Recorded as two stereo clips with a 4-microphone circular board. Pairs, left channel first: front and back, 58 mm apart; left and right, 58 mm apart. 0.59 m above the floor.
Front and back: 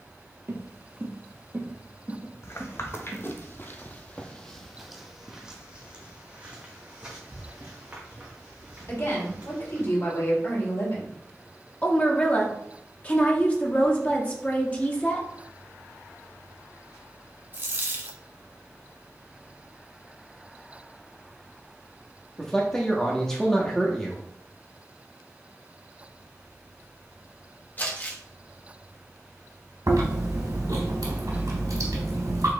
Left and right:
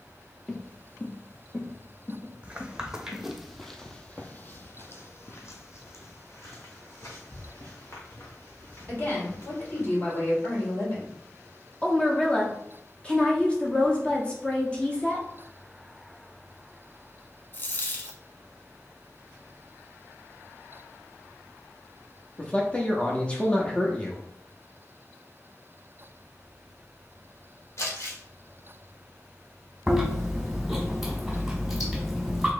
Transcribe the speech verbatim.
Again, what could he do by way of earning a living? Oh, Marilla, can I use the Rosebud Spray tea set? Reflect that your audience will not hurt you.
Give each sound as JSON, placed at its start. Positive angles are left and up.
{"t": 0.5, "sound": "footsteps", "azimuth_deg": 155, "distance_m": 0.8}
{"t": 2.4, "sound": "footsteps", "azimuth_deg": -30, "distance_m": 1.0}
{"t": 8.9, "sound": "a woman speaking", "azimuth_deg": 40, "distance_m": 2.0}
{"t": 11.8, "sound": "a woman speaking", "azimuth_deg": 40, "distance_m": 1.0}
{"t": 17.5, "sound": "a dropped coin", "azimuth_deg": 135, "distance_m": 0.8}
{"t": 22.4, "sound": "a man speaking", "azimuth_deg": 70, "distance_m": 0.7}
{"t": 27.8, "sound": "crumpling", "azimuth_deg": 60, "distance_m": 1.3}
{"t": 29.9, "sound": "chewing", "azimuth_deg": 180, "distance_m": 1.3}